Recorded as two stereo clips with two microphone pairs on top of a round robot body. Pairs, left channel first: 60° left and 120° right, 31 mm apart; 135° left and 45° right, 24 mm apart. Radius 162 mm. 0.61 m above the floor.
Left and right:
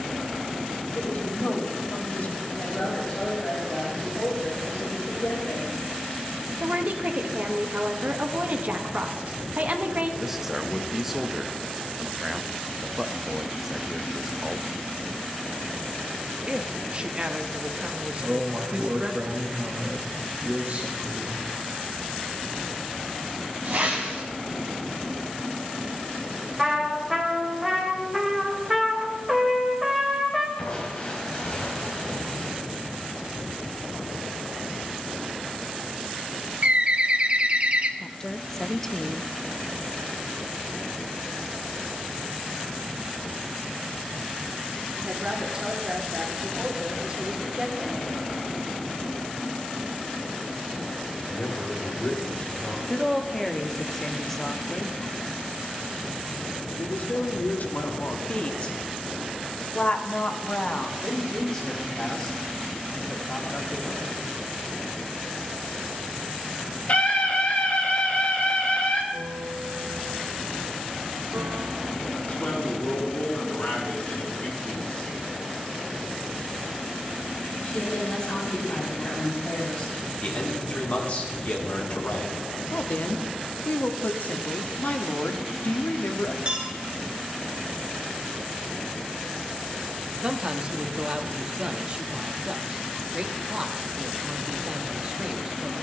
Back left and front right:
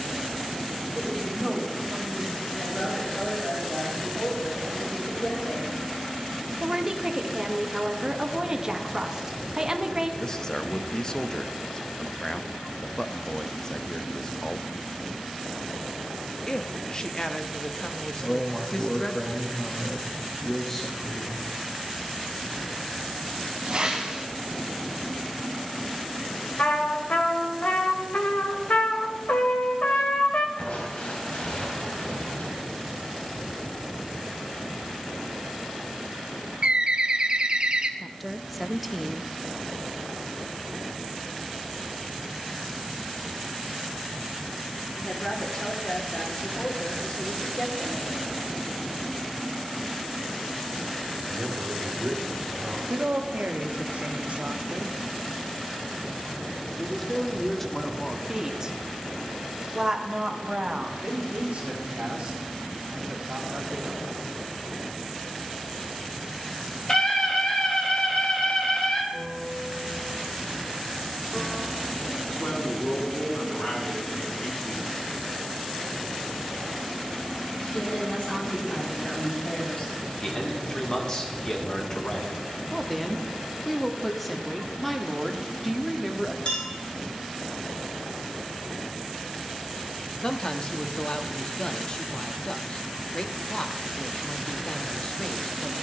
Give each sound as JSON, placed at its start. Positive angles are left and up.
{"t": 0.9, "sound": "a woman speaking", "azimuth_deg": 50, "distance_m": 4.0}
{"t": 2.5, "sound": "a woman speaking", "azimuth_deg": 100, "distance_m": 4.0}
{"t": 6.6, "sound": "a woman speaking", "azimuth_deg": -115, "distance_m": 1.3}
{"t": 10.2, "sound": "a man speaking", "azimuth_deg": 150, "distance_m": 0.9}
{"t": 16.5, "sound": "a woman speaking", "azimuth_deg": 180, "distance_m": 0.9}
{"t": 18.2, "sound": "a man speaking", "azimuth_deg": -165, "distance_m": 1.3}
{"t": 23.6, "sound": "a whoosh", "azimuth_deg": -95, "distance_m": 1.1}
{"t": 26.6, "sound": "a trumpet", "azimuth_deg": 160, "distance_m": 1.4}
{"t": 30.6, "sound": "crushing", "azimuth_deg": 110, "distance_m": 2.0}
{"t": 36.6, "sound": "a bird", "azimuth_deg": -80, "distance_m": 1.0}
{"t": 38.0, "sound": "a woman speaking", "azimuth_deg": 85, "distance_m": 0.7}
{"t": 45.0, "sound": "a woman speaking", "azimuth_deg": 180, "distance_m": 2.5}
{"t": 51.3, "sound": "a man speaking", "azimuth_deg": 10, "distance_m": 2.5}
{"t": 52.9, "sound": "a woman speaking", "azimuth_deg": -15, "distance_m": 1.3}
{"t": 56.8, "sound": "a man speaking", "azimuth_deg": 65, "distance_m": 1.5}
{"t": 58.3, "sound": "a woman speaking", "azimuth_deg": 30, "distance_m": 1.6}
{"t": 61.0, "sound": "a man speaking", "azimuth_deg": 0, "distance_m": 2.0}
{"t": 66.9, "sound": "a scream", "azimuth_deg": 95, "distance_m": 4.0}
{"t": 69.1, "sound": "a piano", "azimuth_deg": -130, "distance_m": 0.5}
{"t": 72.3, "sound": "a man speaking", "azimuth_deg": 105, "distance_m": 7.0}
{"t": 77.6, "sound": "a woman speaking", "azimuth_deg": 105, "distance_m": 6.0}
{"t": 80.2, "sound": "a man speaking", "azimuth_deg": 90, "distance_m": 2.5}
{"t": 82.7, "sound": "a woman speaking", "azimuth_deg": 55, "distance_m": 1.5}
{"t": 86.5, "sound": "a clink", "azimuth_deg": -175, "distance_m": 1.9}
{"t": 90.2, "sound": "a man speaking", "azimuth_deg": 175, "distance_m": 1.1}